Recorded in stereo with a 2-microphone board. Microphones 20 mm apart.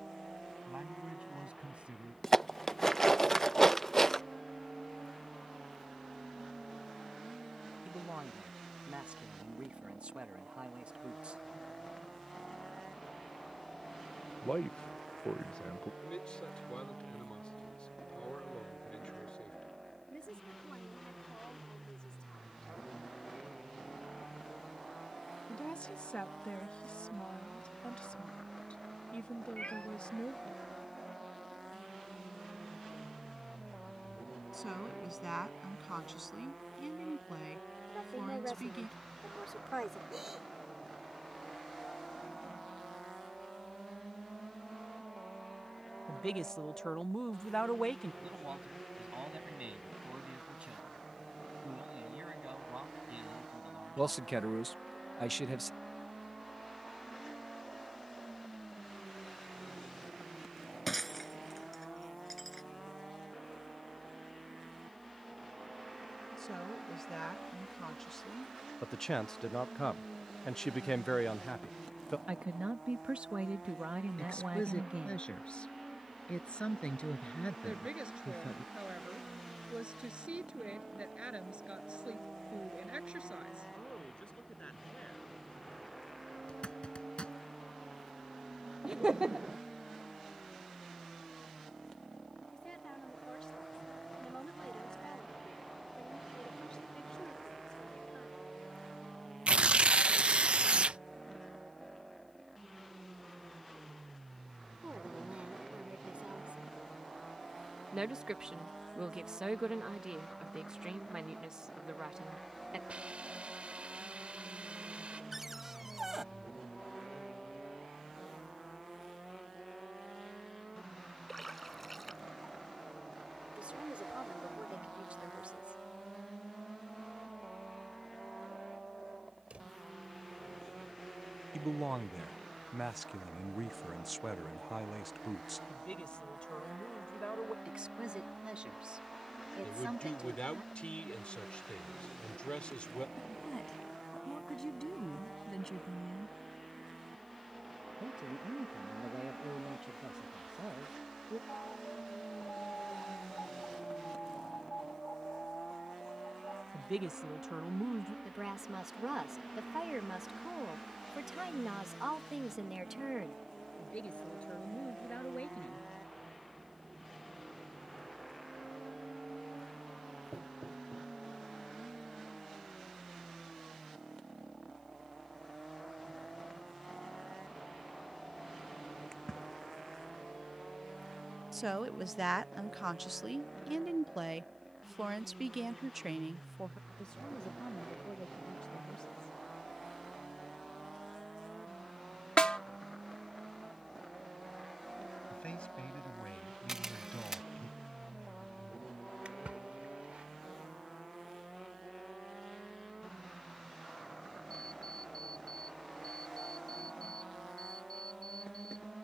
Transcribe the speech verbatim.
Language was considered. He belonged there, masculine in reefer and sweater and high-laced boots. Life, for example. Amid such violent animosities, power alone can ensure safety. Missus McConaughey had called on Missus Tyler. And as he sat there, he smiled and smiled, even though there was no hope. So it was that, unconsciously and in play, nothing Florence began. But more surprising. The biggest little turtle moved without awakening. Little Walter is all that remained of four beautiful children, who only a year ago romped gaily through the large... Well said, Caderousse. I should have said... So it was that, unconsciously. But the chance did not come, and she became very unhappy. The I could not be persuaded to ride in that wagon again. Pleasures. It's something to have had them. Their biggest goal, however, was to see to it that Adams got sleep, food, and exercise. Oh, just look at that hair. He sat down on the porch steps, and a moment later his father appeared, bringing with the first picture of Poor little man, murmured Miss Allison. No description will give so good an idea of the extreme minuteness of the writing. At Discern was upon them before they could reach their horses. He belonged there, masculine in reefer and sweater and high-laced boots. The biggest little turtle moved without a... Exquisite pleasures. It's they would do without tea and such things, and dress as well. What? What more could you do? Ventured the man. Don't do anything in the way of ill-natured gossip ourselves. The biggest little turtle moved. The brass must rust, the fire must cool, for time gnaws all things in their turn. The biggest little turtle moved without awakening. So it was that, unconsciously and in play, Florence began her training for her. The storm was upon them before they could reach their horses. The face faded away, leaving a dull pink.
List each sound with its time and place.
0.7 s a man speaking: 65° right (ahead or behind); by 2.1 s 70° right (ahead or behind)
2.2 s dishes clattering: 25° left (ahead or behind)
7.8 s a man speaking: 75° right (ahead or behind)
14.4 s a man speaking: 60° left (ahead or behind)
16.0 s a man speaking: 55° left (ahead or behind)
20.1 s a woman speaking: 50° left (ahead or behind)
25.5 s a woman speaking: 75° left (ahead or behind)
29.6 s a cat meowing: 70° left (ahead or behind)
34.5 s a woman speaking: 5° right (ahead or behind)
37.9 s a woman speaking: 15° left (ahead or behind)
40.1 s a gasp: 20° right (ahead or behind)
46.1 s a woman speaking: 25° left (ahead or behind)
48.2 s a man speaking: 70° right (ahead or behind)
54.0 s a man speaking: centre (ahead or behind)
60.9 s breaking glass: 5° left (ahead or behind)
66.4 s a woman speaking: 20° left (ahead or behind)
68.8 s a man speaking: 20° left (ahead or behind)
72.3 s a woman speaking: 80° right
74.2 s a woman speaking: 65° left (ahead or behind)
77.6 s a woman speaking: 60° right (ahead or behind)
83.7 s a man speaking: 60° left (ahead or behind)
86.5 s a zipper: 65° left (ahead or behind)
88.8 s laughter: 50° right (ahead or behind)
92.5 s a woman speaking: 40° left (ahead or behind)
99.5 s tearing paper: 70° right (ahead or behind)
104.8 s a woman speaking: 85° right
107.9 s a woman speaking: 40° right (ahead or behind)
112.9 s a hiss: 85° right
115.3 s a cupboard door: 15° right (ahead or behind)
121.3 s a splash: 10° left (ahead or behind)
123.5 s a woman speaking: 85° right
129.5 s a drawer: 80° right
131.5 s a man speaking: 5° right (ahead or behind)
135.7 s a woman speaking: 65° left (ahead or behind)
137.7 s a woman speaking: 60° right (ahead or behind)
139.6 s a man speaking: 85° left
143.2 s a woman speaking: 20° left (ahead or behind)
148.0 s a man speaking: 45° right (ahead or behind)
151.5 s an alarm: 70° left (ahead or behind)
156.7 s a woman speaking: 25° right (ahead or behind)
158.2 s a woman speaking: 20° right (ahead or behind)
163.8 s a woman speaking: 80° left
170.3 s knocking: 65° right (ahead or behind)
179.1 s a splash: 25° left (ahead or behind)
181.5 s a woman speaking: 15° right (ahead or behind)
186.9 s a woman speaking: 55° left (ahead or behind)
192.4 s a snare drum: 60° left (ahead or behind)
195.3 s a man speaking: 80° left
196.7 s a camera shutter: 25° right (ahead or behind)
199.2 s a splash: 75° right (ahead or behind)
204.5 s an alarm clock: 40° left (ahead or behind)